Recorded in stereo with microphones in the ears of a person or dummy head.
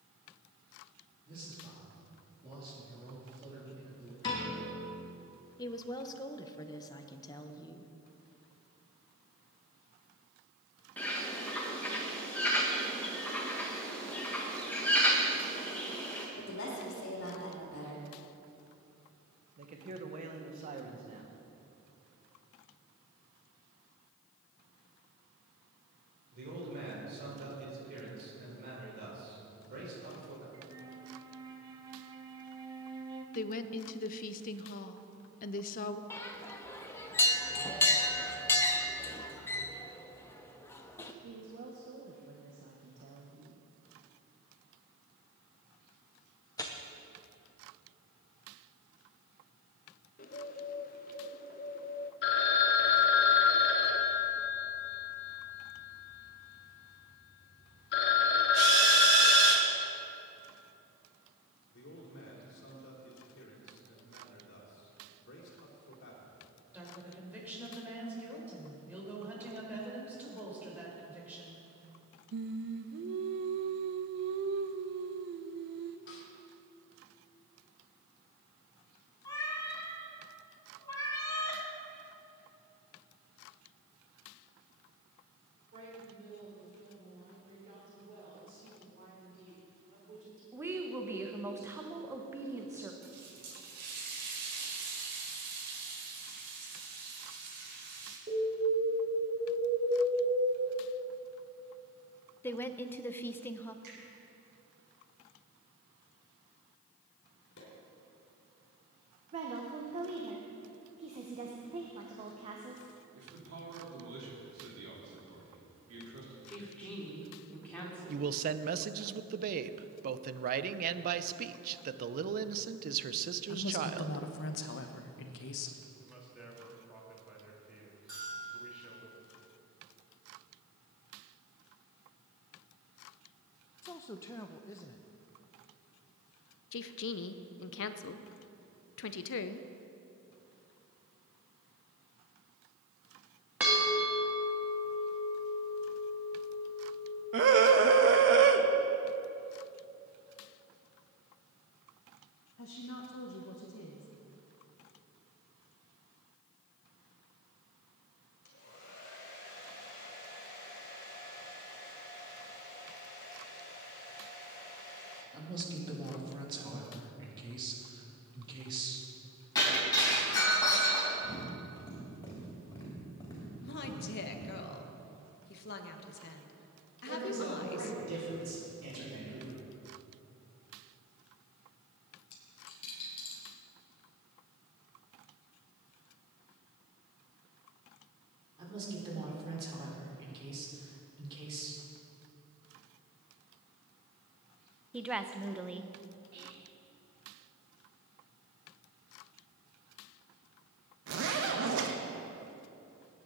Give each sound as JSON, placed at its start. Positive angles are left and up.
{"t": 1.3, "sound": "a man speaking", "side_deg": -25, "distance_m": 3.0}
{"t": 4.2, "sound": "a piano", "side_deg": 25, "distance_m": 1.6}
{"t": 5.6, "sound": "a woman speaking", "side_deg": 20, "distance_m": 1.0}
{"t": 11.0, "sound": "a bird", "side_deg": 10, "distance_m": 1.5}
{"t": 16.4, "sound": "a woman speaking", "side_deg": 80, "distance_m": 2.5}
{"t": 19.6, "sound": "a man speaking", "side_deg": -40, "distance_m": 1.4}
{"t": 26.3, "sound": "a man speaking", "side_deg": -55, "distance_m": 4.5}
{"t": 30.5, "sound": "a flute", "side_deg": -25, "distance_m": 1.3}
{"t": 33.4, "sound": "a woman speaking", "side_deg": 45, "distance_m": 0.7}
{"t": 36.1, "sound": "a bell", "side_deg": 15, "distance_m": 1.0}
{"t": 41.2, "sound": "a woman speaking", "side_deg": -50, "distance_m": 1.1}
{"t": 46.6, "sound": "tearing paper", "side_deg": 20, "distance_m": 0.9}
{"t": 50.2, "sound": "a bird", "side_deg": 40, "distance_m": 0.6}
{"t": 52.2, "sound": "a phone ringing", "side_deg": 60, "distance_m": 1.2}
{"t": 58.5, "sound": "a drill", "side_deg": -70, "distance_m": 5.5}
{"t": 61.7, "sound": "a man speaking", "side_deg": 75, "distance_m": 3.0}
{"t": 66.7, "sound": "a woman speaking", "side_deg": -10, "distance_m": 4.5}
{"t": 72.3, "sound": "singing", "side_deg": -60, "distance_m": 0.7}
{"t": 76.1, "sound": "a snare drum", "side_deg": 70, "distance_m": 2.5}
{"t": 79.2, "sound": "a cat meowing", "side_deg": 20, "distance_m": 2.5}
{"t": 85.7, "sound": "a woman speaking", "side_deg": -45, "distance_m": 4.5}
{"t": 90.5, "sound": "a woman speaking", "side_deg": -10, "distance_m": 1.0}
{"t": 93.0, "sound": "a running tap", "side_deg": -60, "distance_m": 4.0}
{"t": 98.3, "sound": "an alarm", "side_deg": -45, "distance_m": 4.0}
{"t": 102.4, "sound": "a woman speaking", "side_deg": 15, "distance_m": 0.7}
{"t": 103.8, "sound": "a finger snap", "side_deg": -70, "distance_m": 5.5}
{"t": 107.6, "sound": "a pop", "side_deg": 70, "distance_m": 3.5}
{"t": 109.3, "sound": "a woman speaking", "side_deg": -35, "distance_m": 1.1}
{"t": 113.2, "sound": "a man speaking", "side_deg": -85, "distance_m": 4.0}
{"t": 116.5, "sound": "a woman speaking", "side_deg": 5, "distance_m": 3.0}
{"t": 118.1, "sound": "a man speaking", "side_deg": -50, "distance_m": 0.6}
{"t": 123.5, "sound": "a woman speaking", "side_deg": 65, "distance_m": 1.0}
{"t": 126.0, "sound": "a man speaking", "side_deg": -10, "distance_m": 3.0}
{"t": 128.1, "sound": "a bell", "side_deg": -25, "distance_m": 5.0}
{"t": 133.8, "sound": "a man speaking", "side_deg": 20, "distance_m": 0.6}
{"t": 136.7, "sound": "a woman speaking", "side_deg": 75, "distance_m": 0.6}
{"t": 143.6, "sound": "a bell", "side_deg": -10, "distance_m": 2.5}
{"t": 147.3, "sound": "a scream", "side_deg": -65, "distance_m": 1.2}
{"t": 152.6, "sound": "a woman speaking", "side_deg": 75, "distance_m": 1.2}
{"t": 158.4, "sound": "a hair dryer", "side_deg": 55, "distance_m": 1.7}
{"t": 165.3, "sound": "a woman speaking", "side_deg": -25, "distance_m": 3.0}
{"t": 169.6, "sound": "breaking glass", "side_deg": 20, "distance_m": 5.5}
{"t": 171.2, "sound": "tapping", "side_deg": 20, "distance_m": 3.0}
{"t": 173.6, "sound": "a woman speaking", "side_deg": 60, "distance_m": 1.2}
{"t": 177.1, "sound": "a man speaking", "side_deg": -85, "distance_m": 5.0}
{"t": 182.2, "sound": "a dropped coin", "side_deg": 35, "distance_m": 4.0}
{"t": 188.6, "sound": "a woman speaking", "side_deg": -30, "distance_m": 4.0}
{"t": 194.9, "sound": "a woman speaking", "side_deg": -5, "distance_m": 0.7}
{"t": 196.3, "sound": "whispering", "side_deg": -65, "distance_m": 3.5}
{"t": 201.1, "sound": "a zipper", "side_deg": -75, "distance_m": 1.2}